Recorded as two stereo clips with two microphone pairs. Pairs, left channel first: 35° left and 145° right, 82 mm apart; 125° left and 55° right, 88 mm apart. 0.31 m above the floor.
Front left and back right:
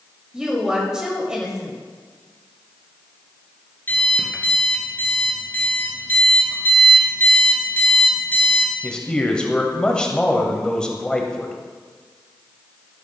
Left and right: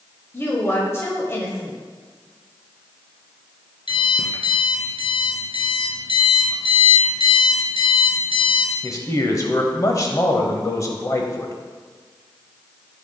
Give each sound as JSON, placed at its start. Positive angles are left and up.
{"t": 0.3, "sound": "a woman speaking", "azimuth_deg": 145, "distance_m": 1.6}
{"t": 3.9, "sound": "an alarm clock", "azimuth_deg": 105, "distance_m": 2.0}
{"t": 8.8, "sound": "a man speaking", "azimuth_deg": 110, "distance_m": 1.3}